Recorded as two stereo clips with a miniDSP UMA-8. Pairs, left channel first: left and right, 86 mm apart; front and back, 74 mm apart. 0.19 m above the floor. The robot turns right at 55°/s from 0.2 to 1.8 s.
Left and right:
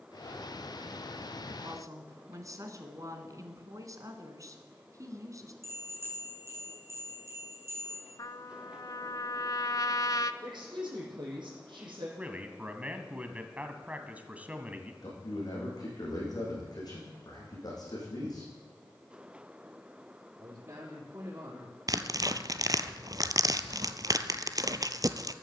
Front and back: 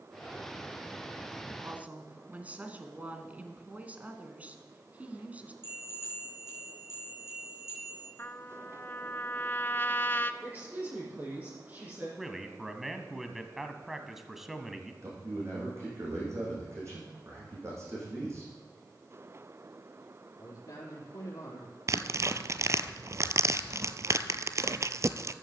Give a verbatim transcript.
Also, when such a one employs others, he uses them. Excuse me, please, she said. Really, for a man who had been out of practice for so many years. Don't you ever kick your legs out in the kitchen? Perhaps you've got stiff knees? I was bound in point of honor.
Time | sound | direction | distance
1.6 | a woman speaking | 125° right | 2 m
5.6 | a bell | 145° right | 5.5 m
8.2 | a trumpet | 55° left | 0.6 m
10.4 | a woman speaking | 115° right | 6 m
12.2 | a man speaking | 105° right | 1.4 m
15.0 | a man speaking | 130° left | 8 m
20.4 | a man speaking | 40° right | 4.5 m
21.9 | tearing paper | 130° right | 0.6 m